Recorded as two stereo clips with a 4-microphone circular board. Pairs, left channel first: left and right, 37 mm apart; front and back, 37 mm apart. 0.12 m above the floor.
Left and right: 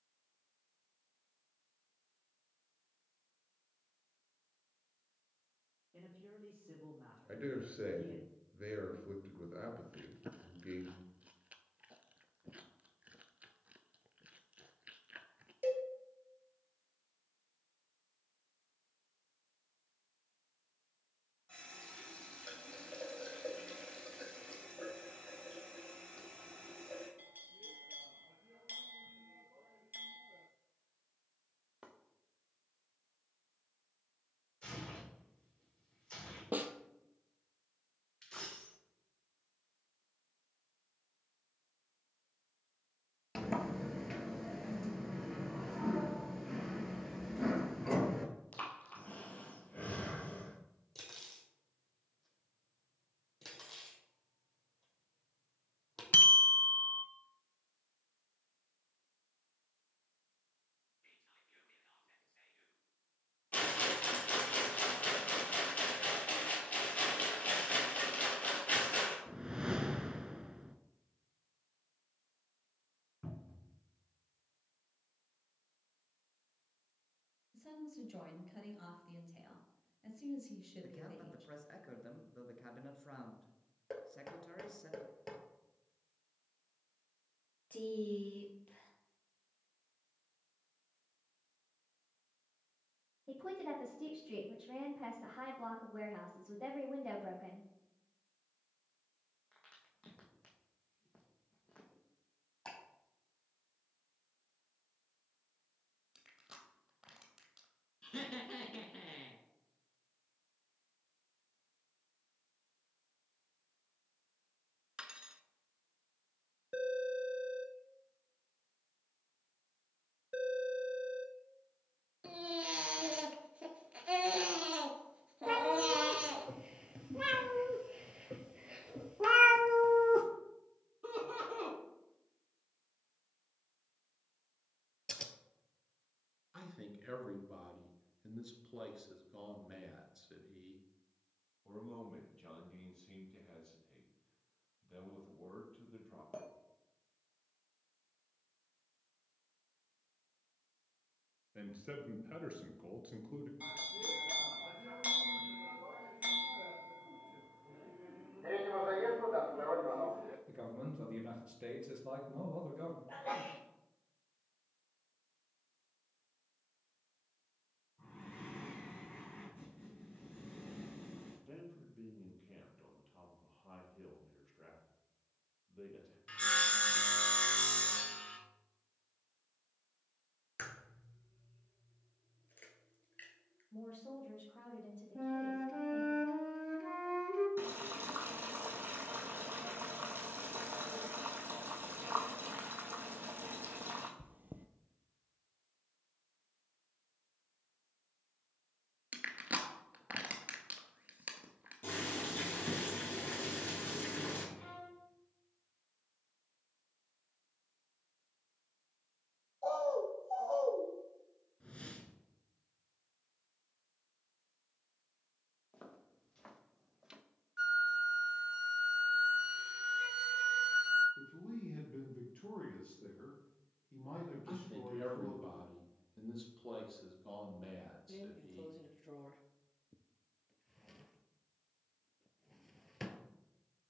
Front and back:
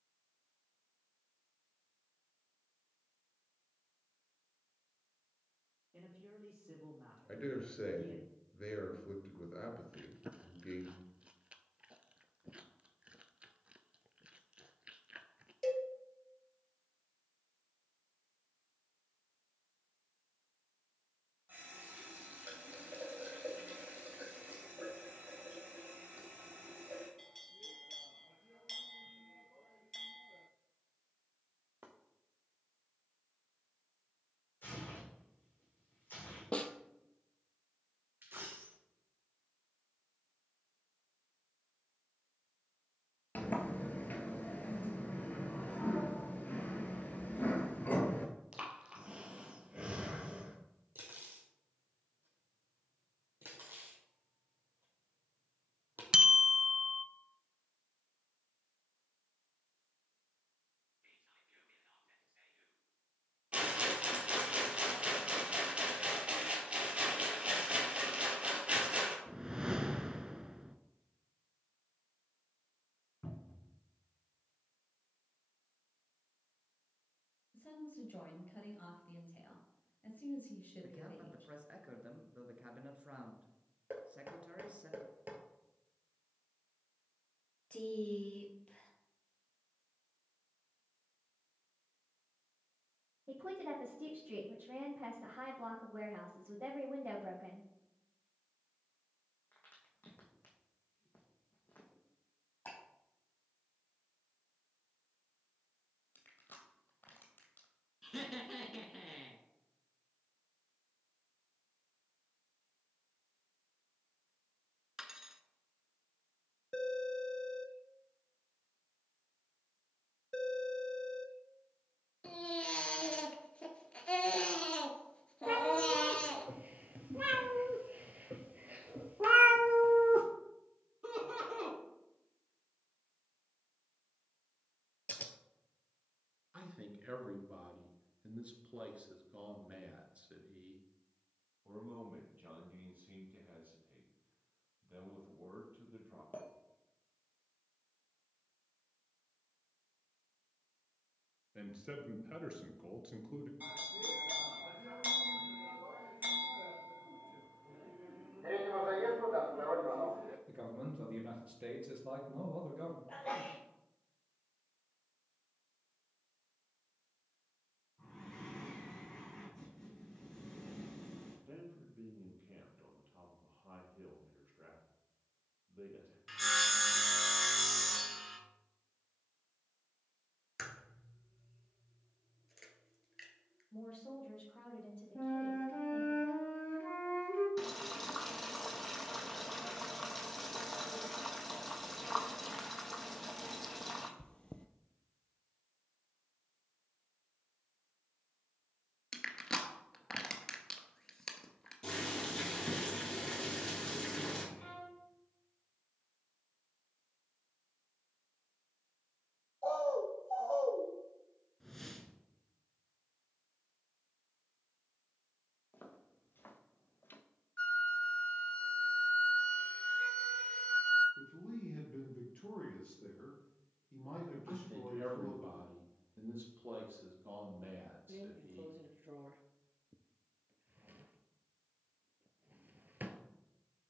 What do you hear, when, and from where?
5.9 s a man speaking: 135° right, 4 m
7.3 s a man speaking: 55° right, 1.8 m
9.9 s chewing: 130° right, 0.6 m
15.6 s a cowbell: 85° right, 2 m
21.5 s a running tap: 150° left, 3.5 m
27.2 s a bell: 75° right, 0.6 m
31.8 s chopping: 160° right, 1.8 m
34.6 s tearing paper: 30° left, 5 m
36.5 s a snare drum: 55° right, 1.0 m
38.2 s a dropped coin: 160° left, 2 m
43.4 s a sliding door: 10° left, 1.7 m
48.5 s breathing: 125° left, 1.7 m
51.0 s cutlery clinking: 170° left, 2.5 m
56.1 s a bell: 115° left, 0.5 m
61.0 s whispering: 140° left, 2.5 m
63.5 s a rattle: 130° left, 3 m
69.3 s a whoosh: 135° right, 0.7 m
73.2 s a cupboard door: 5° left, 3 m
77.5 s a woman speaking: 5° right, 2.5 m
80.8 s a man speaking: 160° left, 1.5 m
83.9 s knocking: 165° left, 1.6 m
87.7 s a woman speaking: 55° left, 2.5 m
93.3 s a woman speaking: 165° right, 4 m
99.5 s a crack: 35° left, 2.5 m
102.7 s ticking: 20° left, 4.5 m
106.2 s crushing: 15° right, 1.9 m
108.0 s laughter: 100° left, 1.8 m
115.0 s cutlery clinking: 120° right, 0.7 m
116.7 s a phone ringing: 55° right, 0.8 m
122.2 s a baby crying: 45° right, 1.6 m
125.5 s a cat meowing: 150° right, 1.2 m
131.0 s laughter: 135° right, 4 m
135.1 s scissors: 20° left, 1.1 m
136.5 s a man speaking: 165° right, 1.6 m
141.7 s a man speaking: 160° left, 4 m
146.3 s a clink: 30° left, 2.5 m
151.6 s a man speaking: 130° right, 1.7 m
153.6 s a bell: 145° right, 1.3 m
160.5 s a man speaking: 150° right, 3 m
163.1 s a sneeze: 60° left, 2 m
168.0 s breathing: 75° left, 5.5 m
171.5 s a man speaking: 175° left, 3.5 m
176.3 s sawing: 90° left, 1.2 m
180.6 s a crack: 90° left, 1.8 m
183.7 s a woman speaking: 55° left, 4 m
185.2 s a flute: 10° right, 2.5 m
187.6 s boiling: 85° right, 1.2 m
194.2 s chewing: 55° right, 0.7 m
199.1 s crushing: 70° right, 1.3 m
201.8 s boiling: 65° left, 4.5 m
204.6 s a violin: 50° left, 5.5 m
209.6 s a bird: 45° left, 4 m
211.6 s a whoosh: 75° left, 1.0 m
215.7 s footsteps: 35° left, 2.5 m; by 217.2 s 30° right, 1.0 m
217.6 s a flute: 30° right, 1.0 m
221.2 s a man speaking: 45° left, 2.5 m
224.5 s a man speaking: 175° left, 3.5 m
228.1 s a drawer: 175° left, 0.9 m